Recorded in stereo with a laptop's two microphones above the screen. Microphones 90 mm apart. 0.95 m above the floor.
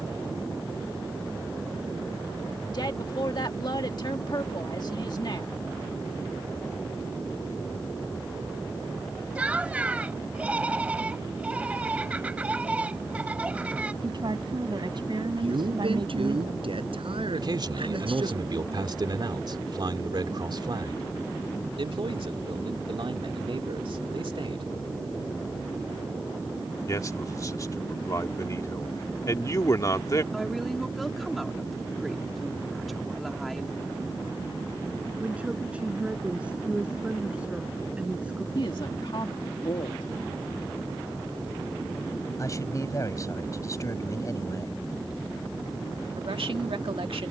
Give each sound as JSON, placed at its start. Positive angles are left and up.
{"t": 2.7, "sound": "a woman speaking", "side_deg": 50}
{"t": 9.3, "sound": "laughter", "side_deg": -15}
{"t": 14.0, "sound": "a woman speaking", "side_deg": -55}
{"t": 15.4, "sound": "a man speaking", "side_deg": -75}
{"t": 17.3, "sound": "a man speaking", "side_deg": -50}
{"t": 21.8, "sound": "a man speaking", "side_deg": -70}
{"t": 26.9, "sound": "a man speaking", "side_deg": 35}
{"t": 30.3, "sound": "a woman speaking", "side_deg": 0}
{"t": 35.2, "sound": "a woman speaking", "side_deg": -15}
{"t": 38.5, "sound": "a woman speaking", "side_deg": 60}
{"t": 42.4, "sound": "a man speaking", "side_deg": 40}
{"t": 46.2, "sound": "a woman speaking", "side_deg": -75}